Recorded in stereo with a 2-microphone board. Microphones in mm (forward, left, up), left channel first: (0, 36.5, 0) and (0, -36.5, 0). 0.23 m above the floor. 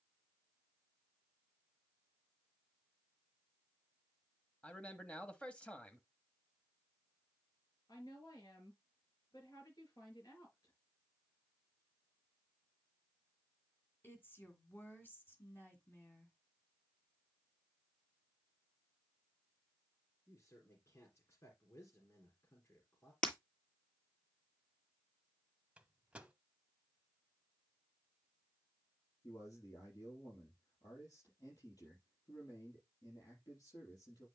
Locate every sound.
4.6 s a man speaking: 15° left (ahead or behind), 1.0 m
7.9 s a woman speaking: 60° left (ahead or behind), 4.5 m
14.0 s a woman speaking: 30° left (ahead or behind), 2.5 m
20.3 s a man speaking: 45° left (ahead or behind), 3.5 m
23.2 s breaking glass: 10° left (ahead or behind), 1.6 m
25.8 s a microwave: 15° right (ahead or behind), 1.0 m
29.2 s a man speaking: 55° left (ahead or behind), 5 m